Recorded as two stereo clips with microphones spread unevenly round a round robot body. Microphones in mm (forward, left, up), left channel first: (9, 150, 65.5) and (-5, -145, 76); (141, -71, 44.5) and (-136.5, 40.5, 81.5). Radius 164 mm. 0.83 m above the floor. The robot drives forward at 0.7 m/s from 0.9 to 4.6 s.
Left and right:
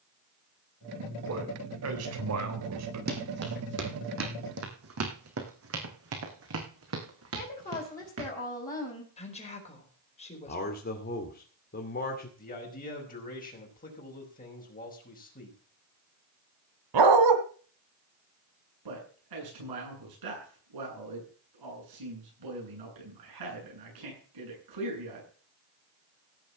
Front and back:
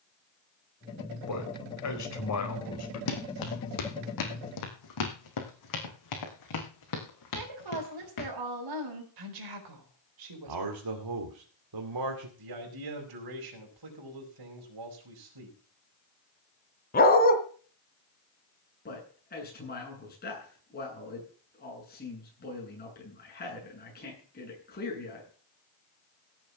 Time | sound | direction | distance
1.3 | a man speaking | 45° right | 4.5 m
3.1 | running footsteps | 35° right | 3 m
7.3 | a woman speaking | 150° left | 4.5 m
9.2 | a woman speaking | 155° left | 4.5 m
10.5 | a man speaking | 145° left | 2.5 m
12.4 | a man speaking | 150° left | 5 m
16.9 | a dog barking | 85° right | 2 m
18.9 | a man speaking | 80° right | 9.5 m